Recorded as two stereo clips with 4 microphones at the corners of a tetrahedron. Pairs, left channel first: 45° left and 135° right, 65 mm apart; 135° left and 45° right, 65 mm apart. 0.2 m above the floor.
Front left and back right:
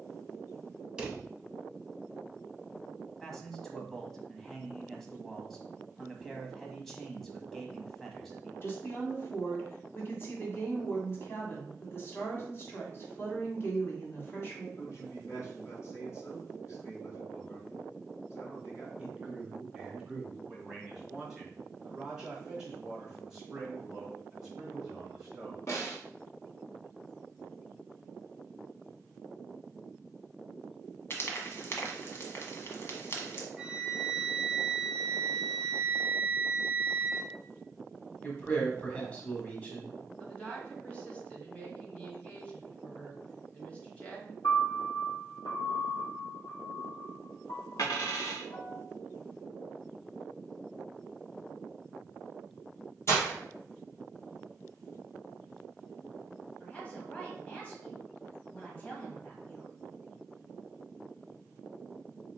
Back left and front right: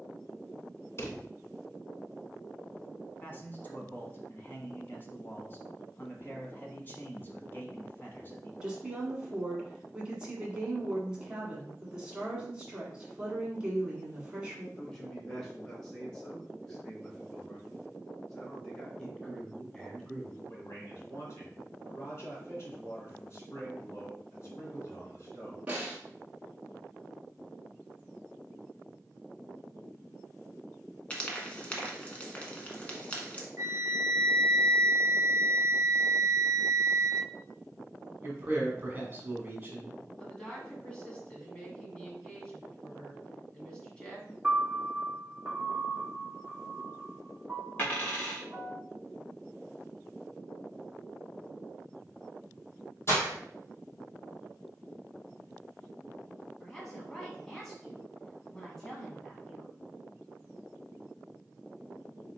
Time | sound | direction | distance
1.0 | a drawer | 155° left | 0.8 m
3.2 | a man speaking | 125° left | 1.1 m
8.6 | a woman speaking | 25° left | 1.7 m
14.8 | a man speaking | 60° left | 2.5 m
19.0 | a man speaking | straight behind | 1.2 m
20.5 | a man speaking | 135° left | 2 m
25.7 | a snare drum | 20° left | 1.4 m
31.1 | frying | 75° left | 1.1 m
33.6 | a flute | 65° right | 0.5 m
38.2 | a man speaking | 10° right | 1.5 m
40.2 | a woman speaking | 85° left | 1.4 m
44.4 | a piano | 40° left | 1.2 m
47.8 | a dropped coin | 75° left | 1.7 m
53.1 | breaking glass | 90° left | 2 m
56.6 | a woman speaking | 65° left | 1.3 m